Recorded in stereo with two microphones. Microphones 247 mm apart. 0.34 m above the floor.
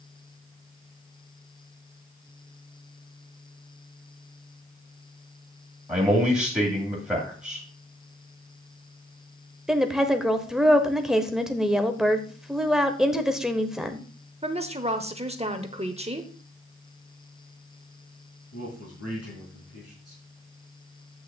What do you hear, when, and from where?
5.9 s a man speaking: 5° right (ahead or behind), 2 m
9.7 s a woman speaking: centre (ahead or behind), 1.0 m
14.4 s a woman speaking: 25° right (ahead or behind), 1.0 m
18.5 s a man speaking: 65° left (ahead or behind), 4.5 m